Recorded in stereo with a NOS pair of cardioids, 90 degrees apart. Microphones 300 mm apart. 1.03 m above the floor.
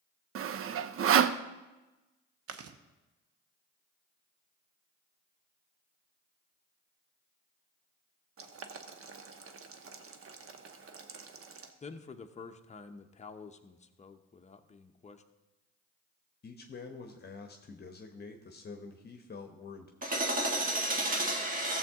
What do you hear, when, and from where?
0.3 s sawing: 50° right, 0.5 m
2.5 s chewing: 50° right, 0.8 m
8.4 s boiling: 50° right, 1.0 m
11.8 s a man speaking: 25° left, 0.7 m
16.4 s a man speaking: 35° left, 0.9 m
20.0 s hammering: 25° right, 1.6 m